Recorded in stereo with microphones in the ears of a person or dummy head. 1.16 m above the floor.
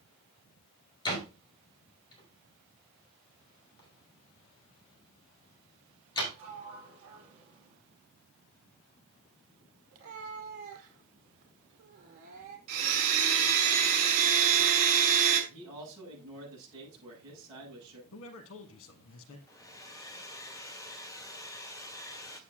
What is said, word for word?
He also ignored the states where his side was sure. Whoever told you something has been...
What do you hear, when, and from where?
1.1 s a door slam: 25° left (ahead or behind), 5.5 m
6.4 s a sliding door: 35° right (ahead or behind), 7 m
9.9 s a cat meowing: 50° right (ahead or behind), 2.5 m
12.7 s a blender: 45° right (ahead or behind), 6 m
15.5 s a man speaking: 25° right (ahead or behind), 7 m
18.1 s a man speaking: 70° left (ahead or behind), 1.6 m
19.5 s a hair dryer: 20° left (ahead or behind), 1.8 m